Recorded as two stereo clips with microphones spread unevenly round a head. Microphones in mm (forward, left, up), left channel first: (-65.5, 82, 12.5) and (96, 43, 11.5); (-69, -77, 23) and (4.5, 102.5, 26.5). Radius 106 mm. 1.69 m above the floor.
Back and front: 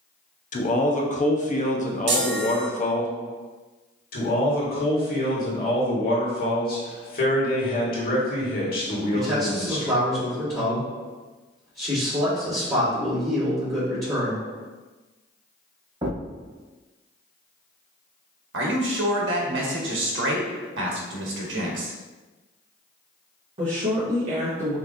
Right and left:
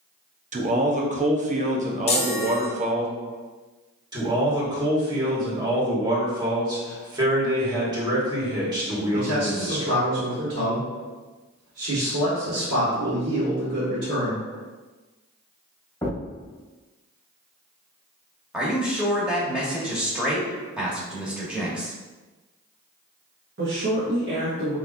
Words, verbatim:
To all the coal fields and all the waterfall, to all the coal fields and all the waterfalls, Faraday had directly hitched the wheels of industry. She tests the flowers with her tongue. She selects a spot that will yield a good return. Are you sure that message is straight? Asked Mister Jenks. Was shortly after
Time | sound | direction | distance
0.5 | a man speaking | 120° left | 1.0 m
2.1 | a chime | 50° right | 0.5 m
4.1 | a man speaking | 135° left | 1.9 m
9.1 | a man speaking | 55° left | 2 m
16.0 | a thud | 45° right | 1.0 m
18.5 | a man speaking | 20° right | 1.2 m
23.6 | a woman speaking | 30° left | 1.4 m